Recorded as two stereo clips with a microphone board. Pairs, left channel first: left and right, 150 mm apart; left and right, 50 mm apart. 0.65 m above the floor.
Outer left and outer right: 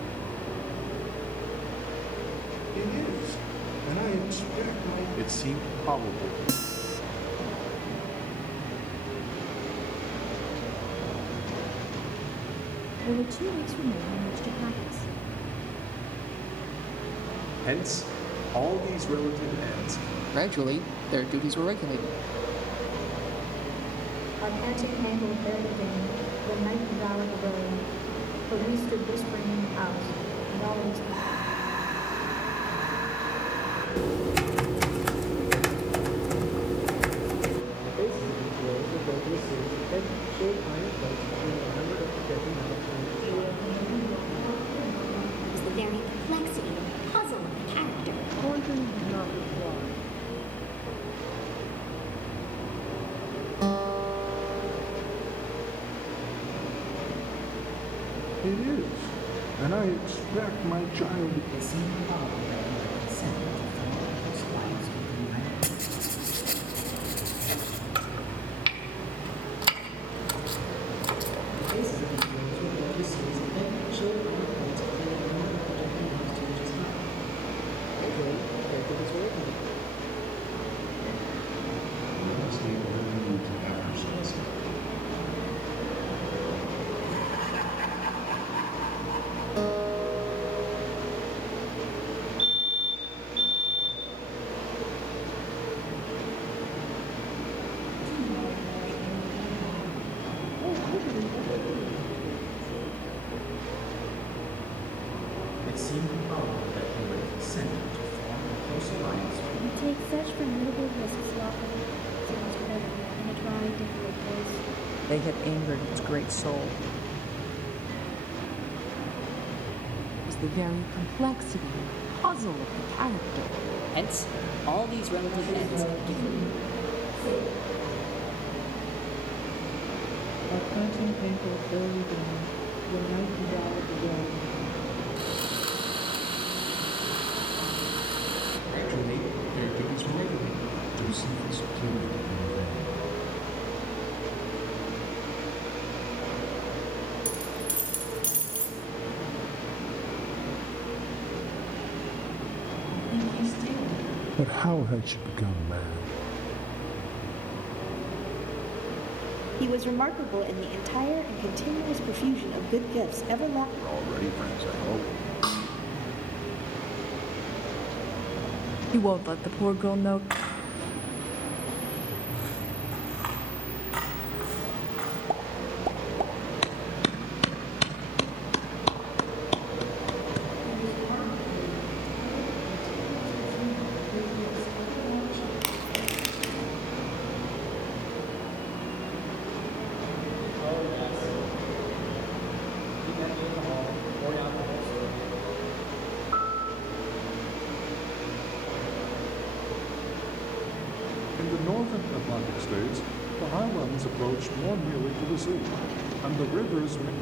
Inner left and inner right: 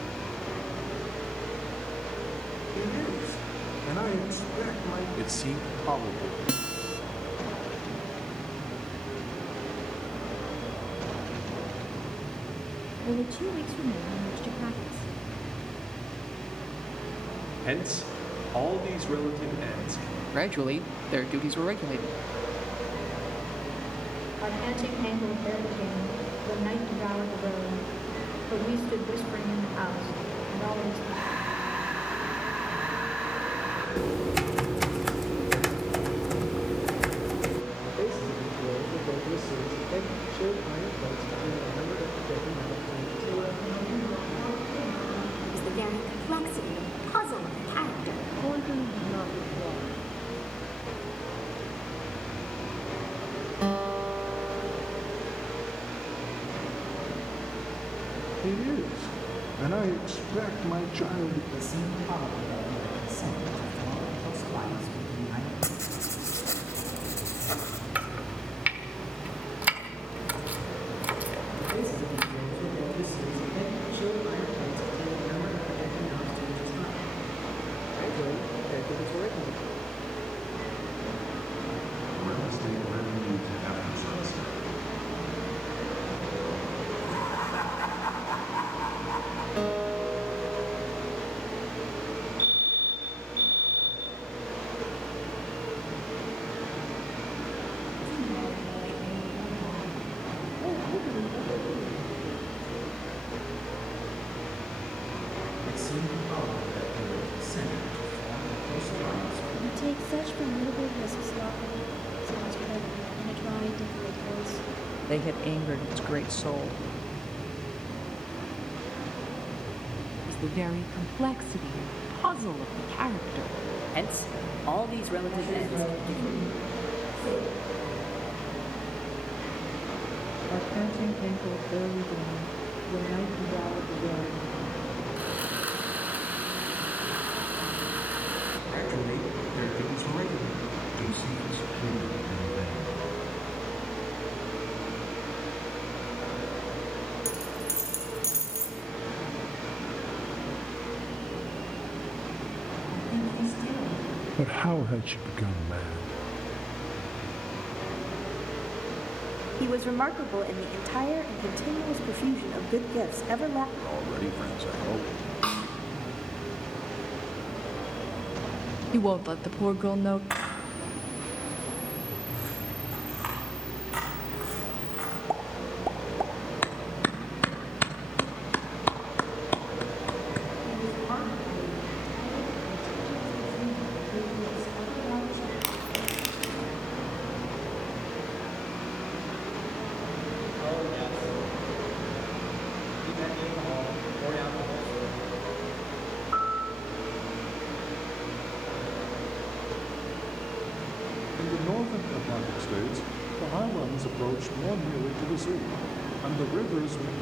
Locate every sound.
2.7 s a man speaking: 60° left (ahead or behind), 2 m
5.2 s a man speaking: 5° left (ahead or behind), 1.3 m
6.5 s a guitar: 20° right (ahead or behind), 1.0 m
13.1 s a woman speaking: 25° right (ahead or behind), 0.6 m
17.6 s a man speaking: 20° right (ahead or behind), 1.9 m
20.3 s a man speaking: 25° right (ahead or behind), 0.7 m
24.4 s a woman speaking: 20° right (ahead or behind), 2.5 m
31.1 s breathing: 25° right (ahead or behind), 4 m
34.0 s typing on a keyboard: centre (ahead or behind), 0.6 m
37.8 s a man speaking: 15° right (ahead or behind), 1.6 m
43.2 s a woman speaking: 65° left (ahead or behind), 7 m
45.5 s a woman speaking: 55° left (ahead or behind), 2 m
48.4 s a woman speaking: 15° left (ahead or behind), 0.8 m
53.6 s a guitar: 30° right (ahead or behind), 0.9 m
58.4 s a man speaking: 15° right (ahead or behind), 1.1 m
61.5 s a man speaking: 75° right (ahead or behind), 5.5 m
65.6 s writing: 80° left, 2.5 m
68.0 s chopping: 35° right (ahead or behind), 1.5 m
71.5 s a man speaking: 40° right (ahead or behind), 6.5 m
78.0 s a man speaking: 55° left (ahead or behind), 1.5 m
82.2 s a man speaking: 70° right (ahead or behind), 5.5 m
87.0 s laughter: 75° left (ahead or behind), 1.8 m
89.6 s a guitar: 25° right (ahead or behind), 0.8 m
92.4 s a fire alarm: 55° right (ahead or behind), 3 m
98.0 s a woman speaking: 45° right (ahead or behind), 6 m
100.6 s a woman speaking: 40° right (ahead or behind), 1.8 m
105.7 s a man speaking: centre (ahead or behind), 7 m
109.6 s a woman speaking: 10° right (ahead or behind), 1.6 m
115.1 s a woman speaking: 20° left (ahead or behind), 0.6 m
120.2 s a woman speaking: 25° right (ahead or behind), 0.6 m
123.9 s a man speaking: 35° left (ahead or behind), 0.9 m
125.3 s a woman speaking: 20° right (ahead or behind), 9 m
130.5 s a woman speaking: 45° left (ahead or behind), 1.1 m
135.2 s sawing: 35° right (ahead or behind), 2.0 m
138.7 s a man speaking: 60° left (ahead or behind), 4.5 m
140.9 s a man speaking: 30° left (ahead or behind), 3 m
147.2 s a dropped coin: 60° left (ahead or behind), 3.5 m
152.9 s a woman speaking: 55° left (ahead or behind), 4.5 m
154.4 s a man speaking: 25° right (ahead or behind), 0.7 m
159.6 s a woman speaking: 50° right (ahead or behind), 1.2 m
163.8 s a man speaking: 10° right (ahead or behind), 0.9 m
165.4 s a snare drum: 30° left (ahead or behind), 4 m
168.9 s a woman speaking: 15° left (ahead or behind), 0.6 m
170.3 s a camera shutter: 5° right (ahead or behind), 7.5 m
175.3 s a pop: 65° right (ahead or behind), 1.1 m
176.6 s a clap: 45° left (ahead or behind), 1.2 m
180.7 s a woman speaking: 75° left (ahead or behind), 5 m
185.6 s crushing: centre (ahead or behind), 2.5 m
190.4 s a man speaking: 25° right (ahead or behind), 3 m
196.3 s a piano: 30° right (ahead or behind), 4.5 m
201.4 s a man speaking: centre (ahead or behind), 1.2 m